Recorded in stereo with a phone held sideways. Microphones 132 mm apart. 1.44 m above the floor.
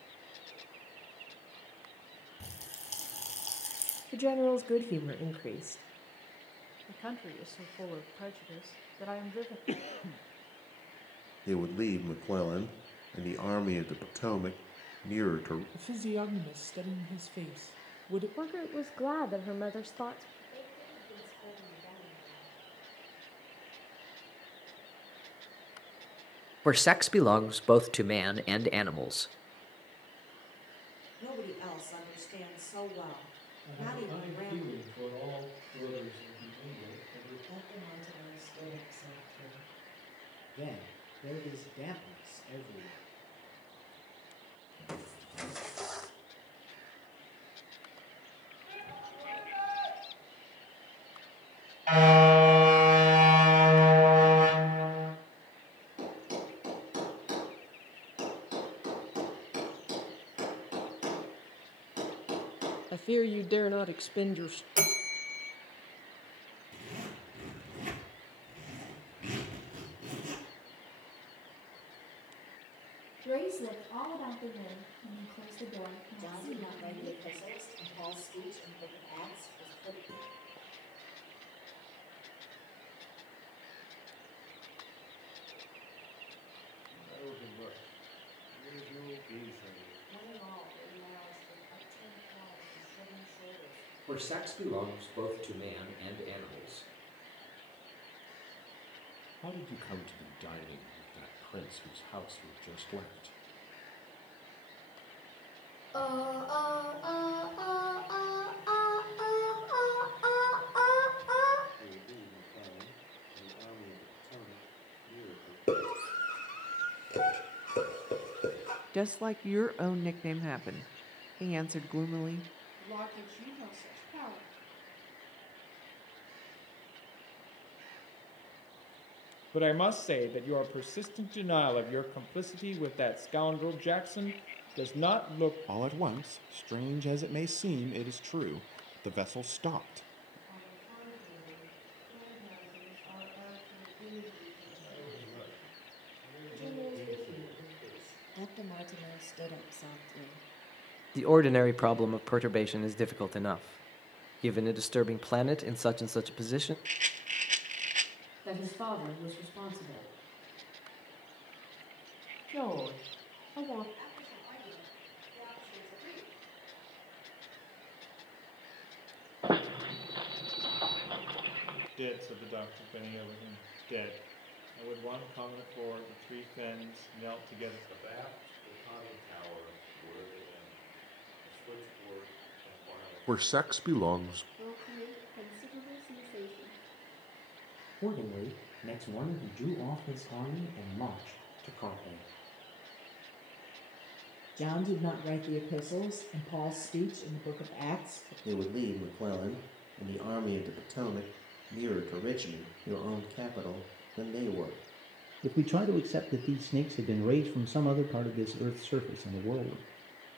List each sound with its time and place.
2.4 s a pop: 55° left (ahead or behind), 2 m
4.1 s a woman speaking: 20° left (ahead or behind), 1.0 m
6.9 s a woman speaking: 5° left (ahead or behind), 1.4 m
9.7 s a cough: 55° left (ahead or behind), 0.8 m
11.5 s a man speaking: 20° left (ahead or behind), 1.3 m
15.7 s a woman speaking: 45° right (ahead or behind), 1.2 m
18.4 s a woman speaking: 5° left (ahead or behind), 0.5 m
20.4 s a woman speaking: 70° left (ahead or behind), 7 m
26.6 s a man speaking: centre (ahead or behind), 0.6 m
31.2 s a woman speaking: 85° left, 4 m
33.6 s a man speaking: 75° right (ahead or behind), 7.5 m
37.5 s a woman speaking: 55° right (ahead or behind), 8 m
40.6 s a man speaking: 75° left (ahead or behind), 1.9 m
44.8 s crushing: 5° right (ahead or behind), 1.6 m
48.7 s a shout: 80° right, 8.5 m
51.9 s a car horn: 80° right, 5.5 m
56.0 s a thud: 75° right (ahead or behind), 9 m
62.9 s a woman speaking: 40° left (ahead or behind), 0.6 m
64.8 s a bell: 80° right, 1.4 m
66.7 s a zipper: 85° right, 3 m
73.2 s a woman speaking: 60° left (ahead or behind), 3 m
76.2 s a woman speaking: 90° left, 6.5 m
80.1 s a guitar: 30° right (ahead or behind), 5.5 m
86.9 s a man speaking: 45° left (ahead or behind), 2.5 m
90.1 s a woman speaking: 60° left (ahead or behind), 6 m
94.1 s a man speaking: 50° right (ahead or behind), 4 m
99.4 s a man speaking: 35° left (ahead or behind), 1.7 m
105.9 s singing: 30° left (ahead or behind), 3 m
111.8 s a man speaking: 65° left (ahead or behind), 4 m
115.7 s a scream: 85° left, 3.5 m
118.9 s a woman speaking: 5° right (ahead or behind), 0.5 m
122.8 s a woman speaking: 65° right (ahead or behind), 3 m
129.5 s a woman speaking: 65° left (ahead or behind), 0.9 m
135.7 s a man speaking: 65° right (ahead or behind), 0.5 m
140.5 s a woman speaking: 65° right (ahead or behind), 9 m
144.7 s a man speaking: 65° left (ahead or behind), 5.5 m
146.5 s a woman speaking: 85° right, 5.5 m
148.3 s a woman speaking: 60° left (ahead or behind), 1.7 m
151.2 s a man speaking: 5° right (ahead or behind), 0.7 m
156.8 s a rattle: 70° right (ahead or behind), 0.6 m
158.4 s a woman speaking: 20° right (ahead or behind), 3 m
162.5 s a woman speaking: 10° left (ahead or behind), 2.5 m
164.0 s a woman speaking: 85° right, 8 m
169.4 s a squeak: 35° right (ahead or behind), 0.9 m
172.0 s a man speaking: 60° right (ahead or behind), 2.0 m
177.9 s a man speaking: 75° right (ahead or behind), 5.5 m
183.3 s a man speaking: 35° right (ahead or behind), 0.6 m
184.6 s a woman speaking: 65° right (ahead or behind), 3 m
188.0 s a man speaking: 55° left (ahead or behind), 1.7 m
194.6 s a woman speaking: 75° left (ahead or behind), 1.5 m
198.4 s a man speaking: 40° right (ahead or behind), 1.8 m
205.4 s a man speaking: 60° right (ahead or behind), 0.8 m